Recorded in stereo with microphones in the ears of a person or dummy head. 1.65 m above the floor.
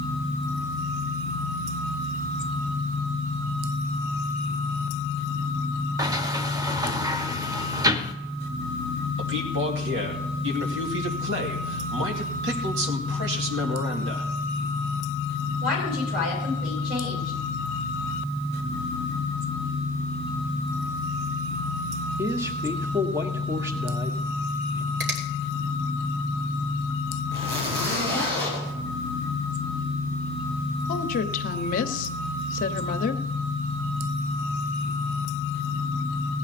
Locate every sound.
6.0 s a sliding door: 20° right (ahead or behind), 0.7 m
9.2 s a man speaking: 70° right (ahead or behind), 2.5 m
15.6 s a woman speaking: 55° right (ahead or behind), 9.5 m
22.2 s a man speaking: 15° right (ahead or behind), 1.4 m
25.0 s a finger snap: 60° right (ahead or behind), 3 m
27.3 s a zipper: 70° right (ahead or behind), 5 m
30.9 s a woman speaking: 45° left (ahead or behind), 0.9 m